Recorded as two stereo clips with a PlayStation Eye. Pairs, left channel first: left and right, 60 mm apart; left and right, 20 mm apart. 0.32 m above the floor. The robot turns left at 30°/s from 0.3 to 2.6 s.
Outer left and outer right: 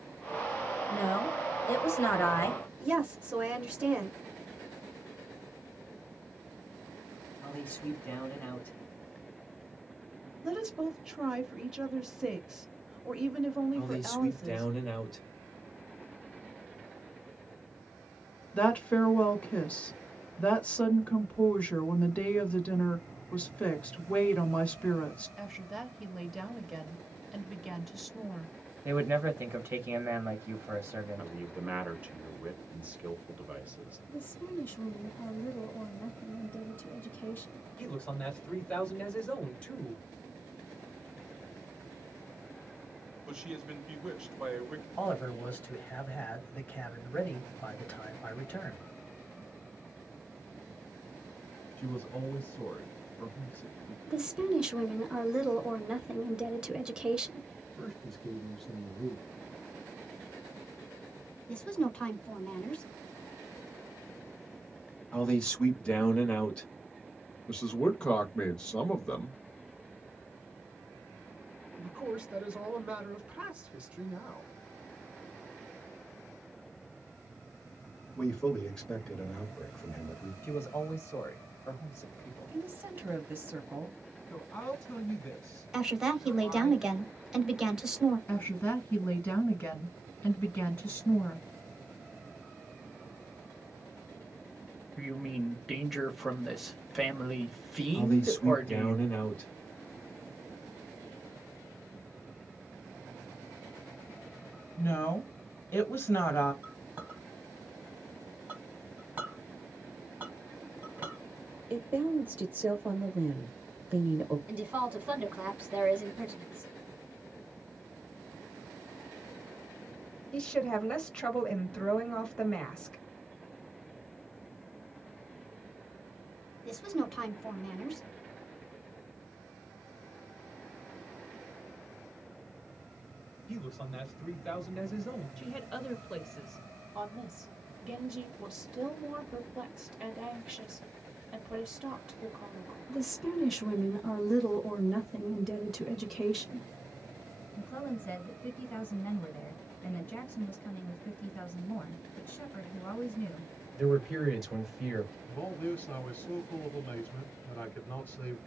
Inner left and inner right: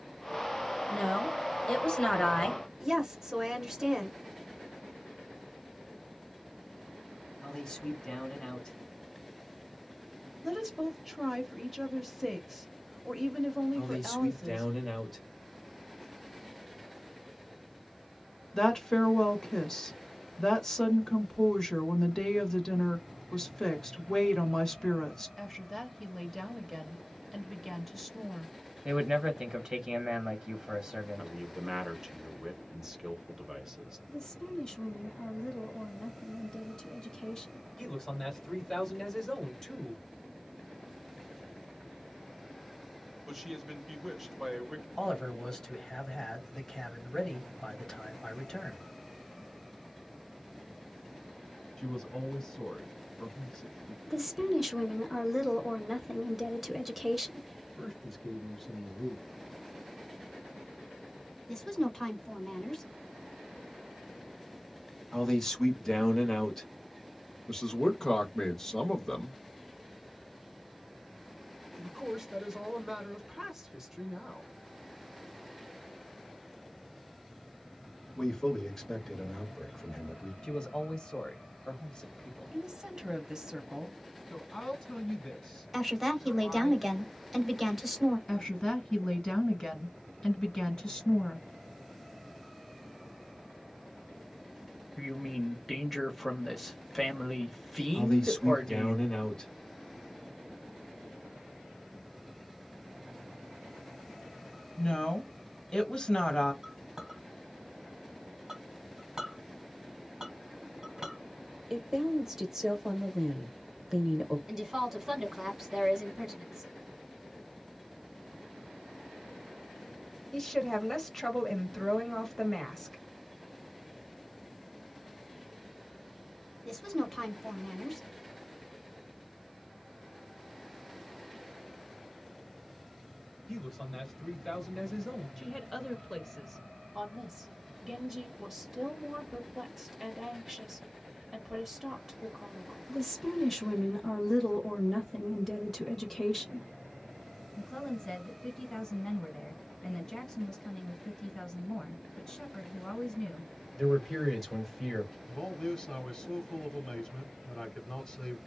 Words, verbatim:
No, it was not I. Yes, so I understand. Molly, sweep down and out. Let us both try for each other's sakes, or even if only Molly, for Alice's. Sweep down and out. That farewell kiss, that sudden composure when the day of the dinner was fixed, weighed on my spirits. After that he lay down again and began to snore. They would never think of taking a man like you for a servant. I leave the matter to your wit and skillful devices. The Spanish women are little or nothing indebted to education. He looks on that three thousand as his own, too. But she has been bewitched by a wicked... Oliver was to have had the cabin ready by the time I returned. She was always sorry for whom sake. The Spanish women are little or nothing indebted to education. First this gave you some room. This was no time for manners. How they sweep down and out. Missus Woodcock made some of them. Of course, that is all a matter of past history now. We fully expected an outbreak from him, but we... She was always sorry for homesick people. In the center of this circle... So I'll tell you this. After that he lay down again and began to snore. After that he lay down again and began to snore. Do you mean danger from this family fiend? How they sweep down and out. No, it was not I. It balanced itself on the limb, leaning over. In default of thunderclaps, there is impertinence. He should have less trouble in throwing off the mask. This was no time for manners. He looks on that three thousand as his own. She had other places. On this, Genji was still more perplexed and anxious, and put a stop to the colloquy. The Spanish women are little or nothing indebted to education. McClellan said that fifty thousand men were there, and that Jackson was coming with fifty thousand more, but Shepard, who always knew. There were periods when fear... Of all this I was so full of amazement that I could not say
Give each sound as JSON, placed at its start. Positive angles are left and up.
{"t": 0.9, "sound": "a woman speaking", "azimuth_deg": 130, "distance_m": 1.1}
{"t": 2.8, "sound": "a woman speaking", "side_deg": -20, "distance_m": 0.9}
{"t": 7.4, "sound": "a man speaking", "side_deg": 30, "distance_m": 1.8}
{"t": 10.4, "sound": "a woman speaking", "side_deg": -10, "distance_m": 1.0}
{"t": 13.8, "sound": "a man speaking", "side_deg": 5, "distance_m": 1.2}
{"t": 18.5, "sound": "a woman speaking", "side_deg": 25, "distance_m": 0.9}
{"t": 25.4, "sound": "a woman speaking", "side_deg": 0, "distance_m": 1.0}
{"t": 28.9, "sound": "a man speaking", "side_deg": -30, "distance_m": 1.2}
{"t": 31.2, "sound": "a man speaking", "side_deg": -25, "distance_m": 0.9}
{"t": 34.1, "sound": "a woman speaking", "side_deg": 35, "distance_m": 1.5}
{"t": 37.8, "sound": "a man speaking", "side_deg": 20, "distance_m": 1.8}
{"t": 43.3, "sound": "a man speaking", "side_deg": -10, "distance_m": 1.0}
{"t": 45.0, "sound": "a man speaking", "side_deg": 25, "distance_m": 1.8}
{"t": 51.8, "sound": "a man speaking", "side_deg": 30, "distance_m": 2.0}
{"t": 54.1, "sound": "a woman speaking", "side_deg": -10, "distance_m": 0.9}
{"t": 57.8, "sound": "a man speaking", "side_deg": 10, "distance_m": 1.8}
{"t": 61.5, "sound": "a woman speaking", "side_deg": 20, "distance_m": 0.9}
{"t": 65.1, "sound": "a man speaking", "side_deg": 15, "distance_m": 1.0}
{"t": 67.5, "sound": "a man speaking", "side_deg": 15, "distance_m": 0.9}
{"t": 71.8, "sound": "a man speaking", "side_deg": -20, "distance_m": 1.1}
{"t": 78.2, "sound": "a man speaking", "side_deg": 10, "distance_m": 1.1}
{"t": 80.4, "sound": "a man speaking", "side_deg": 35, "distance_m": 1.4}
{"t": 82.5, "sound": "a woman speaking", "side_deg": -30, "distance_m": 1.3}
{"t": 84.3, "sound": "a woman speaking", "side_deg": 30, "distance_m": 2.0}
{"t": 85.7, "sound": "a woman speaking", "side_deg": -10, "distance_m": 1.3}
{"t": 88.3, "sound": "a woman speaking", "side_deg": 25, "distance_m": 2.0}
{"t": 95.0, "sound": "a man speaking", "side_deg": 0, "distance_m": 0.9}
{"t": 97.9, "sound": "a man speaking", "side_deg": 25, "distance_m": 1.1}
{"t": 104.8, "sound": "a woman speaking", "side_deg": 35, "distance_m": 1.5}
{"t": 106.6, "sound": "a clink", "side_deg": -30, "distance_m": 1.5}
{"t": 111.7, "sound": "a woman speaking", "side_deg": -30, "distance_m": 1.0}
{"t": 114.5, "sound": "a woman speaking", "side_deg": -25, "distance_m": 1.6}
{"t": 120.3, "sound": "a woman speaking", "side_deg": 15, "distance_m": 1.2}
{"t": 126.7, "sound": "a woman speaking", "side_deg": 5, "distance_m": 1.2}
{"t": 133.5, "sound": "a man speaking", "side_deg": 5, "distance_m": 1.4}
{"t": 135.4, "sound": "a woman speaking", "side_deg": 10, "distance_m": 0.9}
{"t": 136.9, "sound": "a woman speaking", "side_deg": -15, "distance_m": 0.9}
{"t": 142.9, "sound": "a woman speaking", "side_deg": 0, "distance_m": 0.9}
{"t": 147.6, "sound": "a woman speaking", "side_deg": 30, "distance_m": 1.8}
{"t": 153.8, "sound": "a man speaking", "side_deg": -5, "distance_m": 1.5}
{"t": 155.3, "sound": "a man speaking", "side_deg": 30, "distance_m": 1.6}